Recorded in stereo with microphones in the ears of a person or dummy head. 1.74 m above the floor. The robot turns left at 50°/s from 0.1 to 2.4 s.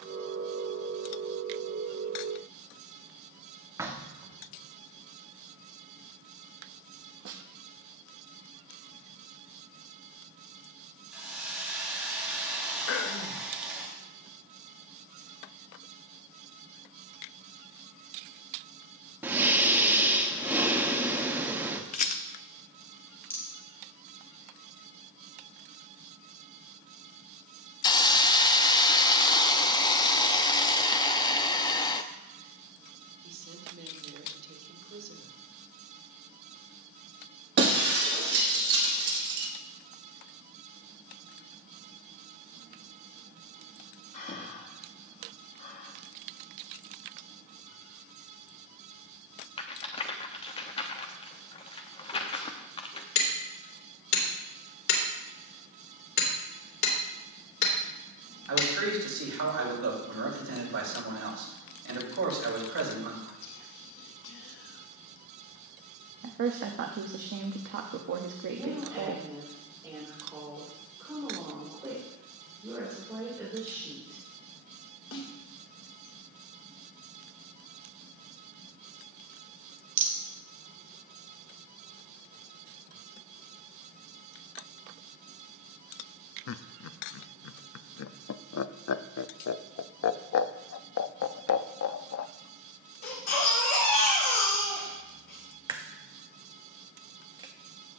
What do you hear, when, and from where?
3.8 s knocking: 20° right (ahead or behind), 1.2 m
7.2 s a snare drum: 60° right (ahead or behind), 0.8 m
11.1 s a hiss: 5° right (ahead or behind), 2 m
12.9 s throat clearing: 65° left (ahead or behind), 0.9 m
19.2 s breathing: 10° right (ahead or behind), 1.1 m
21.9 s a rattle: 40° left (ahead or behind), 0.6 m
23.3 s a rattle: 10° left (ahead or behind), 0.7 m
27.8 s a hiss: 25° left (ahead or behind), 0.5 m
33.2 s a woman speaking: 50° right (ahead or behind), 1.8 m
37.6 s breaking glass: 60° right (ahead or behind), 1.6 m
44.1 s breathing: 40° left (ahead or behind), 1.1 m
49.6 s a rattle: 30° left (ahead or behind), 0.8 m
53.1 s hammering: 65° left (ahead or behind), 3 m
58.5 s a man speaking: 80° right, 3.5 m
63.3 s whispering: 65° left (ahead or behind), 0.5 m
66.2 s a woman speaking: 60° right (ahead or behind), 0.7 m
68.5 s a woman speaking: 20° right (ahead or behind), 2.5 m
75.1 s a snare drum: 75° left (ahead or behind), 2.5 m
80.0 s a rattle: 35° right (ahead or behind), 0.5 m
86.5 s laughter: 85° left, 0.5 m
93.0 s a baby crying: 45° left (ahead or behind), 2.5 m
95.7 s a crack: 25° right (ahead or behind), 0.6 m